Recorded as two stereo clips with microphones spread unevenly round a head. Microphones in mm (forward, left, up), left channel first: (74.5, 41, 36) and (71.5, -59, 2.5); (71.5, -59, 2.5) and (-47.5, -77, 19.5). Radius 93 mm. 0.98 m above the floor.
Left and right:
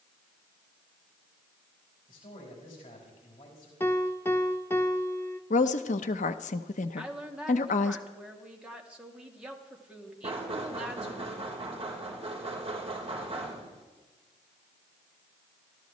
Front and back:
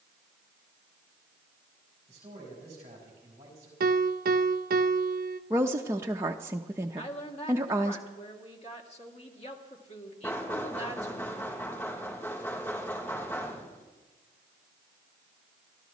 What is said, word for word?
Rosa felt her heart sink within her, I learned that and in her the eyes. park where we got so we'd yelp for food even when the lads were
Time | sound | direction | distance
2.1 | a man speaking | 120° left | 4.5 m
3.8 | a piano | 170° left | 0.6 m
5.5 | a woman speaking | 110° left | 0.7 m
7.0 | a woman speaking | 15° right | 2.5 m
10.2 | knocking | 60° right | 4 m